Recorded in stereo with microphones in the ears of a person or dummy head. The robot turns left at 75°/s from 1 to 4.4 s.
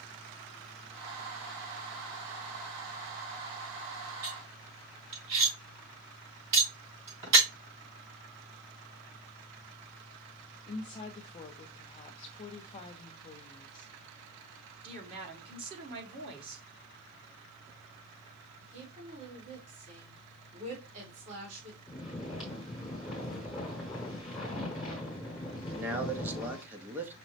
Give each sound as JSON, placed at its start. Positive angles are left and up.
{"t": 4.2, "sound": "cutlery clinking", "side_deg": -10, "distance_m": 0.6}
{"t": 10.7, "sound": "a woman speaking", "side_deg": 35, "distance_m": 0.6}
{"t": 14.8, "sound": "a woman speaking", "side_deg": -30, "distance_m": 1.5}
{"t": 18.6, "sound": "a woman speaking", "side_deg": -40, "distance_m": 1.8}
{"t": 21.9, "sound": "snoring", "side_deg": 0, "distance_m": 1.3}
{"t": 25.7, "sound": "a man speaking", "side_deg": -5, "distance_m": 0.8}